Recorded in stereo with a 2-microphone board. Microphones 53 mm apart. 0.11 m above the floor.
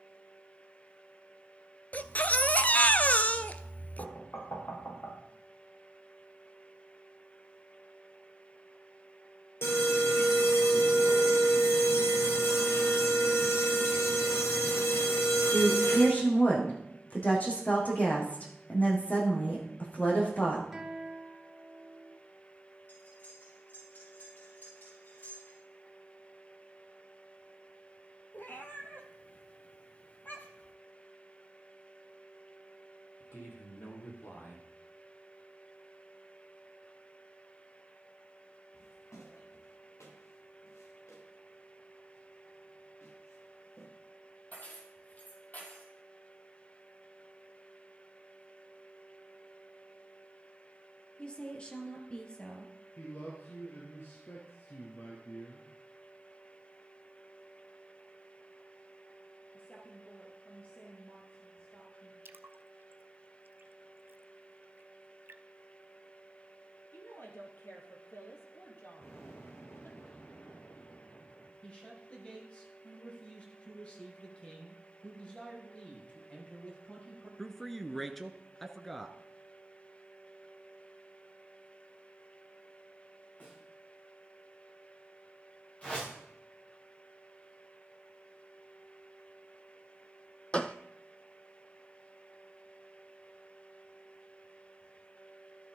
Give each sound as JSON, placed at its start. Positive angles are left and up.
{"t": 1.9, "sound": "a baby crying", "side_deg": 35, "distance_m": 0.6}
{"t": 4.0, "sound": "knocking", "side_deg": 70, "distance_m": 5.0}
{"t": 9.6, "sound": "an alarm", "side_deg": 60, "distance_m": 3.0}
{"t": 15.5, "sound": "a woman speaking", "side_deg": 35, "distance_m": 5.5}
{"t": 20.7, "sound": "a guitar", "side_deg": -10, "distance_m": 2.0}
{"t": 22.9, "sound": "cutlery clinking", "side_deg": 55, "distance_m": 6.5}
{"t": 28.3, "sound": "a cat meowing", "side_deg": 40, "distance_m": 1.5}
{"t": 33.2, "sound": "a man speaking", "side_deg": 65, "distance_m": 4.5}
{"t": 38.7, "sound": "footsteps", "side_deg": 75, "distance_m": 4.5}
{"t": 44.5, "sound": "keys jangling", "side_deg": 30, "distance_m": 3.0}
{"t": 51.2, "sound": "a woman speaking", "side_deg": 20, "distance_m": 2.5}
{"t": 53.0, "sound": "a man speaking", "side_deg": 55, "distance_m": 2.5}
{"t": 59.5, "sound": "a woman speaking", "side_deg": 30, "distance_m": 2.5}
{"t": 62.2, "sound": "a splash", "side_deg": -50, "distance_m": 0.6}
{"t": 66.9, "sound": "a woman speaking", "side_deg": 50, "distance_m": 3.5}
{"t": 69.0, "sound": "an explosion", "side_deg": 70, "distance_m": 4.5}
{"t": 71.6, "sound": "a man speaking", "side_deg": 20, "distance_m": 5.0}
{"t": 77.4, "sound": "a man speaking", "side_deg": 5, "distance_m": 1.2}
{"t": 83.4, "sound": "a snare drum", "side_deg": 30, "distance_m": 4.0}
{"t": 85.8, "sound": "a whoosh", "side_deg": 25, "distance_m": 5.0}
{"t": 90.5, "sound": "a gunshot", "side_deg": 20, "distance_m": 0.8}